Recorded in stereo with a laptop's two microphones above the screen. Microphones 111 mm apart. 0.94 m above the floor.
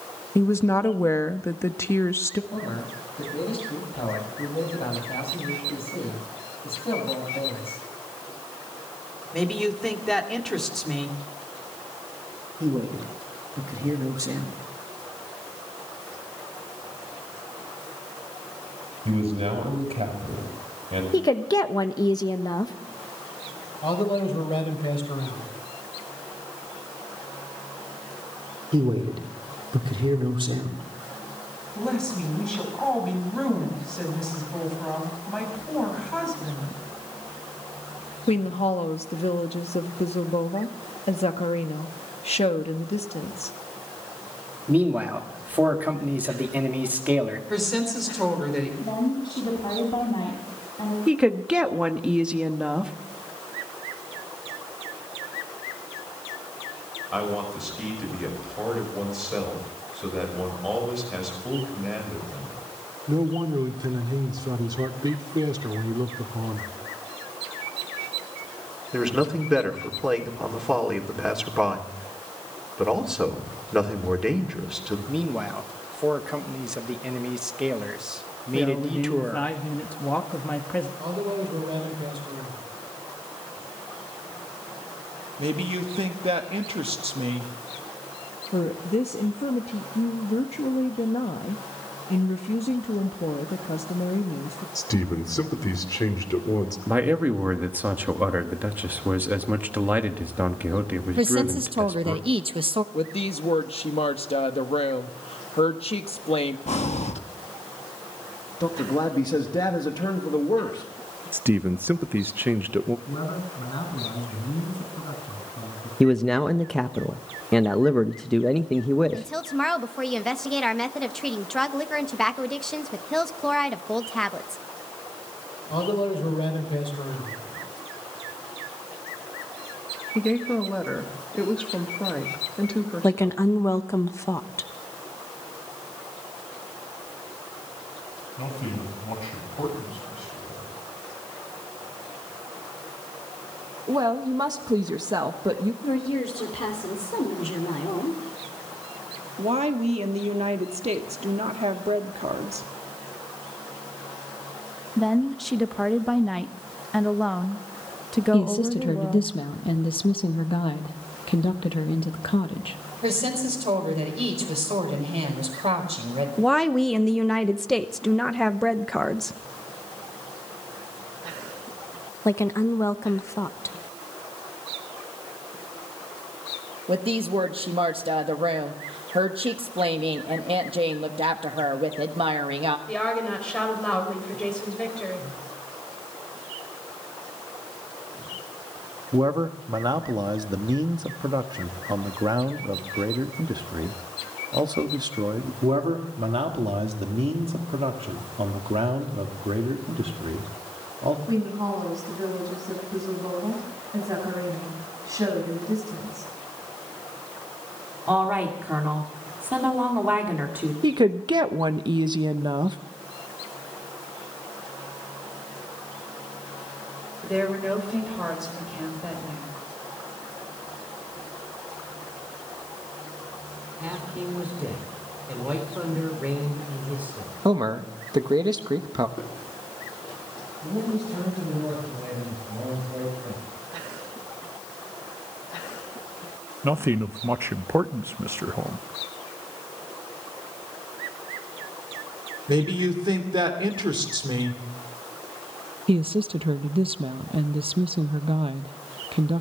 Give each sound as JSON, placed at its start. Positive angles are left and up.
{"t": 0.3, "sound": "a woman speaking", "side_deg": 25, "distance_m": 1.1}
{"t": 2.5, "sound": "a man speaking", "side_deg": 60, "distance_m": 7.0}
{"t": 9.3, "sound": "a man speaking", "side_deg": 5, "distance_m": 1.8}
{"t": 12.6, "sound": "a man speaking", "side_deg": -30, "distance_m": 1.9}
{"t": 19.1, "sound": "a man speaking", "side_deg": -70, "distance_m": 6.5}
{"t": 21.1, "sound": "a woman speaking", "side_deg": 35, "distance_m": 1.0}
{"t": 23.8, "sound": "a man speaking", "side_deg": 55, "distance_m": 5.0}
{"t": 28.7, "sound": "a man speaking", "side_deg": -50, "distance_m": 3.0}
{"t": 31.8, "sound": "a woman speaking", "side_deg": 5, "distance_m": 5.5}
{"t": 38.3, "sound": "a woman speaking", "side_deg": 70, "distance_m": 1.2}
{"t": 44.7, "sound": "a man speaking", "side_deg": -15, "distance_m": 1.8}
{"t": 47.5, "sound": "a woman speaking", "side_deg": 0, "distance_m": 3.5}
{"t": 48.8, "sound": "a woman speaking", "side_deg": 45, "distance_m": 5.5}
{"t": 51.1, "sound": "a woman speaking", "side_deg": -10, "distance_m": 0.9}
{"t": 57.1, "sound": "a man speaking", "side_deg": -5, "distance_m": 5.5}
{"t": 63.1, "sound": "a man speaking", "side_deg": -40, "distance_m": 2.5}
{"t": 68.9, "sound": "a man speaking", "side_deg": -5, "distance_m": 3.0}
{"t": 75.1, "sound": "a man speaking", "side_deg": -5, "distance_m": 1.0}
{"t": 78.5, "sound": "a woman speaking", "side_deg": 15, "distance_m": 1.5}
{"t": 81.0, "sound": "a man speaking", "side_deg": -50, "distance_m": 4.0}
{"t": 85.4, "sound": "a man speaking", "side_deg": -60, "distance_m": 1.8}
{"t": 88.5, "sound": "a woman speaking", "side_deg": 70, "distance_m": 1.0}
{"t": 94.8, "sound": "a man speaking", "side_deg": 35, "distance_m": 2.5}
{"t": 96.9, "sound": "a man speaking", "side_deg": -15, "distance_m": 1.0}
{"t": 101.2, "sound": "a woman speaking", "side_deg": -55, "distance_m": 0.8}
{"t": 102.9, "sound": "a woman speaking", "side_deg": 65, "distance_m": 1.1}
{"t": 106.7, "sound": "breathing", "side_deg": 85, "distance_m": 0.8}
{"t": 108.6, "sound": "a man speaking", "side_deg": 40, "distance_m": 1.2}
{"t": 111.3, "sound": "a man speaking", "side_deg": -20, "distance_m": 0.6}
{"t": 113.1, "sound": "a man speaking", "side_deg": 50, "distance_m": 7.5}
{"t": 116.0, "sound": "a man speaking", "side_deg": 5, "distance_m": 0.7}
{"t": 119.1, "sound": "a woman speaking", "side_deg": 5, "distance_m": 0.7}
{"t": 125.7, "sound": "a man speaking", "side_deg": 55, "distance_m": 3.5}
{"t": 130.2, "sound": "a woman speaking", "side_deg": 10, "distance_m": 1.5}
{"t": 133.0, "sound": "a woman speaking", "side_deg": 25, "distance_m": 0.8}
{"t": 138.4, "sound": "a man speaking", "side_deg": 70, "distance_m": 7.0}
{"t": 143.9, "sound": "a woman speaking", "side_deg": -35, "distance_m": 1.2}
{"t": 145.8, "sound": "a woman speaking", "side_deg": 65, "distance_m": 3.0}
{"t": 149.4, "sound": "a woman speaking", "side_deg": -75, "distance_m": 1.6}
{"t": 155.0, "sound": "a woman speaking", "side_deg": 0, "distance_m": 0.6}
{"t": 158.3, "sound": "a woman speaking", "side_deg": 55, "distance_m": 1.2}
{"t": 163.0, "sound": "a woman speaking", "side_deg": -75, "distance_m": 4.5}
{"t": 166.4, "sound": "a woman speaking", "side_deg": 5, "distance_m": 0.8}
{"t": 172.2, "sound": "a woman speaking", "side_deg": 25, "distance_m": 0.8}
{"t": 176.9, "sound": "a woman speaking", "side_deg": -55, "distance_m": 1.1}
{"t": 182.9, "sound": "a woman speaking", "side_deg": 10, "distance_m": 3.5}
{"t": 189.1, "sound": "a man speaking", "side_deg": -40, "distance_m": 1.2}
{"t": 195.6, "sound": "a man speaking", "side_deg": -65, "distance_m": 1.9}
{"t": 201.3, "sound": "a woman speaking", "side_deg": -35, "distance_m": 5.5}
{"t": 208.1, "sound": "a woman speaking", "side_deg": -15, "distance_m": 2.0}
{"t": 210.8, "sound": "a woman speaking", "side_deg": -40, "distance_m": 0.8}
{"t": 217.2, "sound": "a woman speaking", "side_deg": -5, "distance_m": 4.5}
{"t": 223.8, "sound": "a man speaking", "side_deg": -15, "distance_m": 3.0}
{"t": 227.4, "sound": "a man speaking", "side_deg": -40, "distance_m": 0.9}
{"t": 229.2, "sound": "footsteps", "side_deg": 45, "distance_m": 4.5}
{"t": 230.6, "sound": "a man speaking", "side_deg": -30, "distance_m": 4.5}
{"t": 236.6, "sound": "a man speaking", "side_deg": -25, "distance_m": 0.5}
{"t": 242.5, "sound": "a man speaking", "side_deg": -45, "distance_m": 2.0}
{"t": 245.9, "sound": "a woman speaking", "side_deg": -55, "distance_m": 0.6}